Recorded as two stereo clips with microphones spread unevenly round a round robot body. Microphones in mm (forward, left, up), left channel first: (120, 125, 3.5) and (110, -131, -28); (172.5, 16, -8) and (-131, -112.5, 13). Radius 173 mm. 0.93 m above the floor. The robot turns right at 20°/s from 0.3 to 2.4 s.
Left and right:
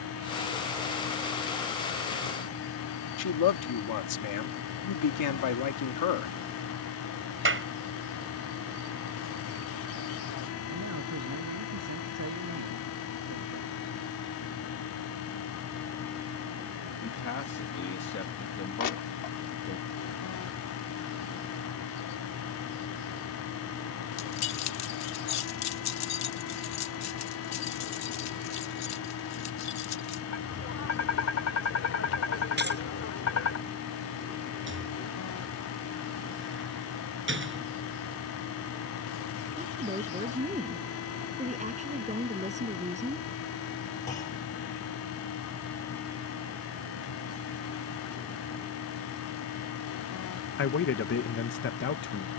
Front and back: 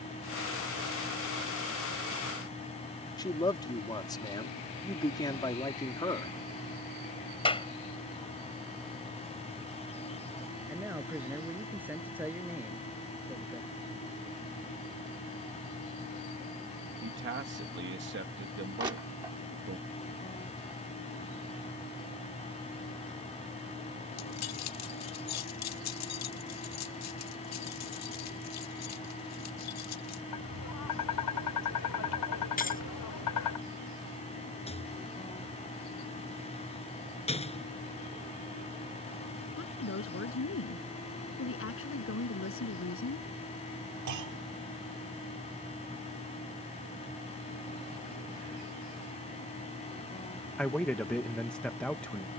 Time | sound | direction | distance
3.2 | a man speaking | 100° left | ?
7.5 | a clap | 50° right | ?
10.7 | a man speaking | 75° right | ?
17.0 | a man speaking | 145° left | ?
18.8 | crushing | 125° left | ?
24.2 | keys jangling | 70° left | ?
30.3 | tapping | 60° left | ?
32.6 | keys jangling | 40° right | ?
34.7 | a rattle | 50° right | ?
39.6 | a woman speaking | 30° right | ?
44.1 | a clunk | 160° left | ?
50.6 | a man speaking | 105° left | ?